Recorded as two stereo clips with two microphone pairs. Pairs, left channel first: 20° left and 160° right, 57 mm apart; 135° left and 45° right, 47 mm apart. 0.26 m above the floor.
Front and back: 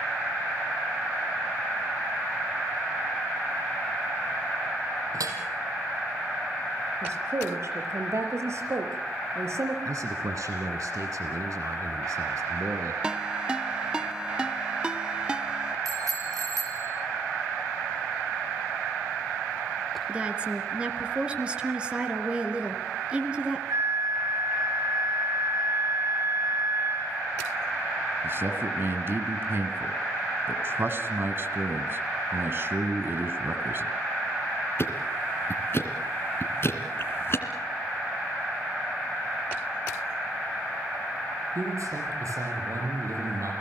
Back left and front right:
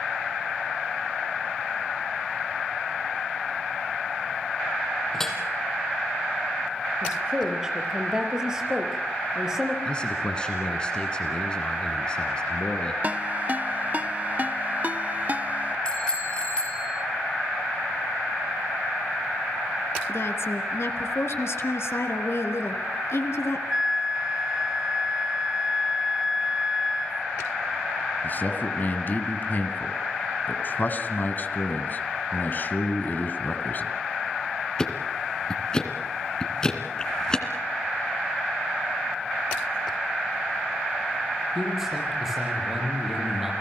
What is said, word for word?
His courage had come back as he spoke, and some of... I see the question whether stakes or winners are in themselves. Morally... Guide, sir. Now perforce must turn aside our way a little, even to that... This effort may indeed be painful, but trust my experience when I assure you it is requisite. He would step beside one little mountain.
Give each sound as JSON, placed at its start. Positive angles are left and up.
{"t": 5.1, "sound": "dripping", "azimuth_deg": -145, "distance_m": 4.0}
{"t": 7.0, "sound": "a woman speaking", "azimuth_deg": -125, "distance_m": 5.0}
{"t": 9.8, "sound": "a man speaking", "azimuth_deg": -160, "distance_m": 2.5}
{"t": 13.0, "sound": "a ringtone", "azimuth_deg": -90, "distance_m": 0.8}
{"t": 15.8, "sound": "a bicycle bell", "azimuth_deg": -155, "distance_m": 4.5}
{"t": 20.1, "sound": "a woman speaking", "azimuth_deg": 130, "distance_m": 3.0}
{"t": 23.7, "sound": "a flute", "azimuth_deg": -125, "distance_m": 3.0}
{"t": 28.2, "sound": "a man speaking", "azimuth_deg": 165, "distance_m": 2.5}
{"t": 34.8, "sound": "ticking", "azimuth_deg": 60, "distance_m": 2.5}
{"t": 41.5, "sound": "a man speaking", "azimuth_deg": -130, "distance_m": 8.0}